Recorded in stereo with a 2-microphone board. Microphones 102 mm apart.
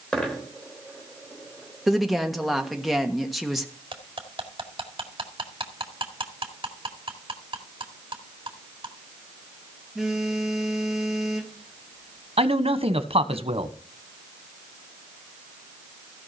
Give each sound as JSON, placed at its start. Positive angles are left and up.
{"t": 0.1, "sound": "a dropped coin", "side_deg": 10, "distance_m": 3.0}
{"t": 1.9, "sound": "a woman speaking", "side_deg": 0, "distance_m": 1.3}
{"t": 3.9, "sound": "cutlery clinking", "side_deg": -60, "distance_m": 1.9}
{"t": 9.9, "sound": "a phone buzzing", "side_deg": -5, "distance_m": 1.4}
{"t": 12.4, "sound": "a man speaking", "side_deg": -75, "distance_m": 1.1}